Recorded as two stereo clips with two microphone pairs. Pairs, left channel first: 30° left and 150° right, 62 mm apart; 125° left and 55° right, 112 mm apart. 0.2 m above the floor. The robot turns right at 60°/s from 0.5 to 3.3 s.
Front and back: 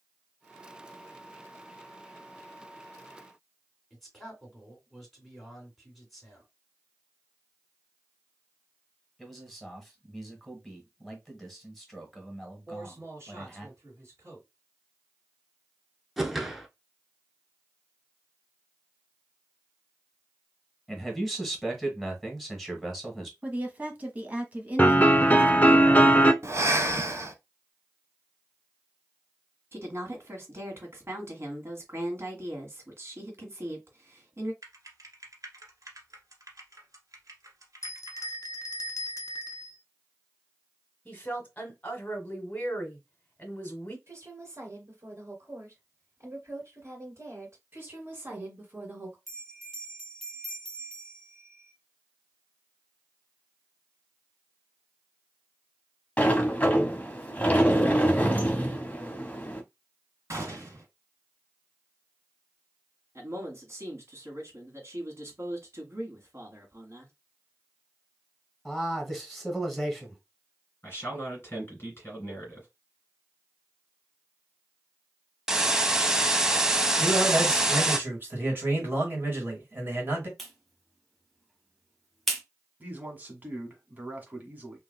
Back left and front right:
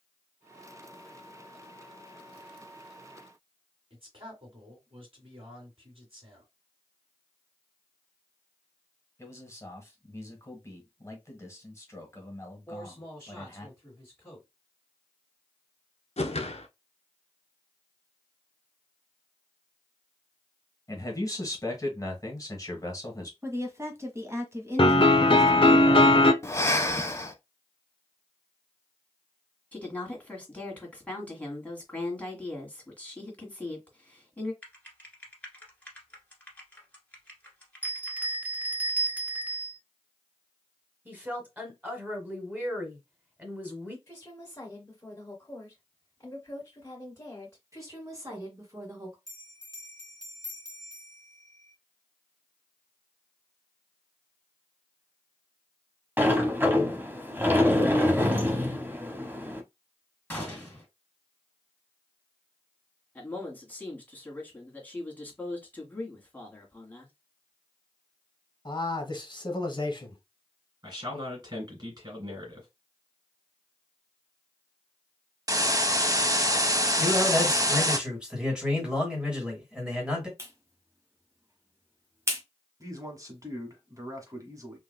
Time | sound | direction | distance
3.9 | a man speaking | 55° right | 2.5 m
9.2 | a man speaking | 120° left | 1.5 m
12.7 | a man speaking | 160° right | 2 m
16.2 | a whoosh | 130° left | 0.7 m
20.9 | a man speaking | 125° left | 1.5 m
23.4 | a woman speaking | 100° right | 1.1 m
24.8 | a piano | 95° left | 0.6 m
26.4 | breathing | 175° right | 0.7 m
29.7 | a woman speaking | 160° right | 1.6 m
34.6 | typing on a keyboard | 160° right | 1.5 m
37.8 | a bell | 20° left | 0.6 m
41.0 | a woman speaking | straight ahead | 1.2 m
44.1 | a woman speaking | 170° right | 1.9 m
47.7 | a woman speaking | 100° right | 1.8 m
49.3 | a bell | 50° right | 1.5 m
56.2 | a sliding door | 5° right | 0.7 m
60.3 | a gunshot | 160° right | 2 m
63.1 | a man speaking | 165° right | 1.6 m
68.7 | a man speaking | 125° left | 1.3 m
70.8 | a man speaking | 10° right | 2 m
75.5 | a hiss | 75° right | 0.6 m
77.0 | a man speaking | 130° right | 1.9 m
80.4 | a clap | 55° right | 1.1 m
82.8 | a man speaking | 100° right | 1.3 m